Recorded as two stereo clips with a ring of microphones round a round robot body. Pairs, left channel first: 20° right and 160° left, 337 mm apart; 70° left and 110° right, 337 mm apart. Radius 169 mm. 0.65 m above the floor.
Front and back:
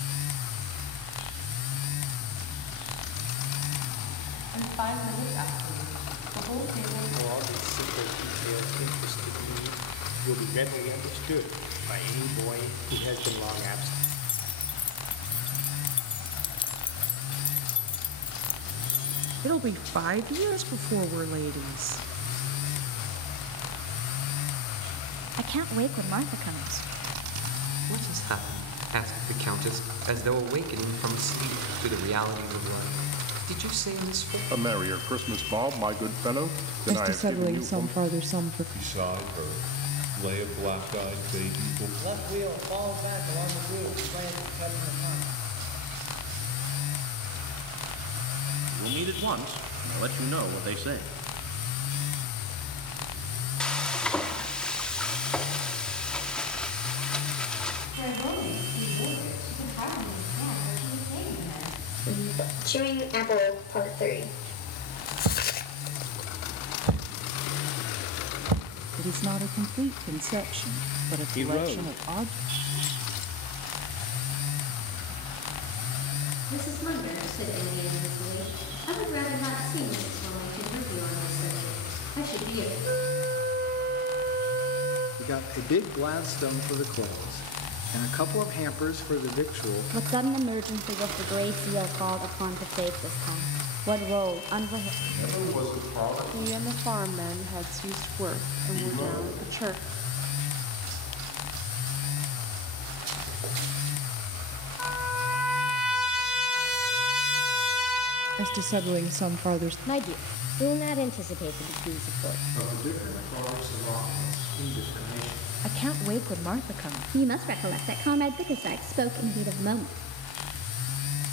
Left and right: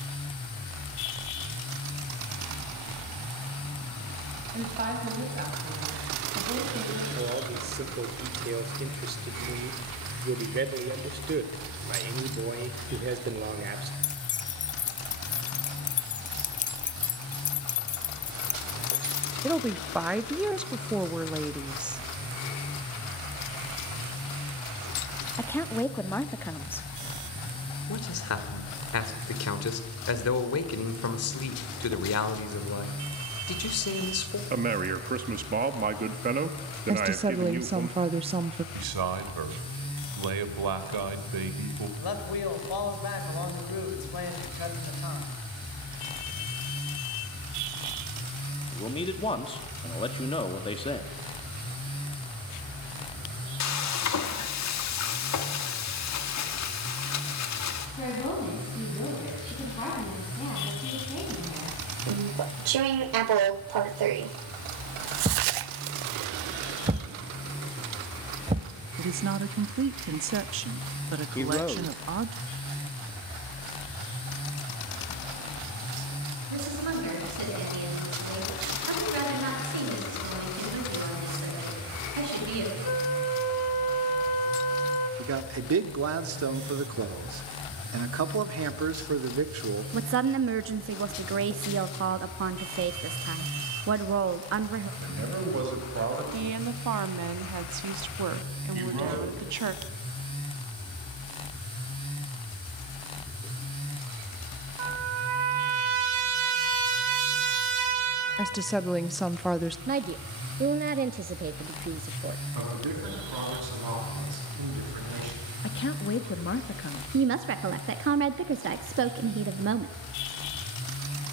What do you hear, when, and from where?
4.5 s a woman speaking: 50° right, 5 m
7.2 s a man speaking: 50° right, 1.7 m
14.0 s keys jangling: 35° left, 0.6 m
19.4 s a woman speaking: 165° left, 0.6 m
25.4 s a woman speaking: 150° left, 0.8 m
27.9 s a man speaking: 115° left, 1.8 m
34.5 s a man speaking: 140° right, 1.0 m
36.9 s a woman speaking: 160° right, 0.5 m
38.7 s a man speaking: 135° right, 2.5 m
42.0 s a man speaking: 90° left, 3.5 m
48.7 s a man speaking: 135° left, 1.2 m
53.6 s frying: 65° left, 1.7 m
58.0 s a woman speaking: 5° right, 5 m
62.1 s chewing: 85° right, 0.6 m
65.2 s a thud: 175° left, 1.1 m
69.0 s a woman speaking: 135° right, 0.6 m
71.3 s a man speaking: 5° right, 0.5 m
76.5 s a woman speaking: 100° right, 8.5 m
82.8 s a flute: 95° left, 1.7 m
85.2 s a man speaking: 70° right, 1.3 m
89.9 s a woman speaking: 135° right, 0.8 m
95.0 s a man speaking: 55° right, 4.5 m
96.3 s a woman speaking: 125° right, 1.1 m
98.7 s a man speaking: 95° right, 5 m
104.8 s a trumpet: 115° right, 7.5 m
108.4 s a woman speaking: 155° left, 0.5 m
109.9 s a woman speaking: 75° right, 0.5 m
112.5 s a man speaking: 90° right, 9.5 m
115.6 s a woman speaking: 65° left, 1.0 m
117.1 s a woman speaking: 150° right, 0.7 m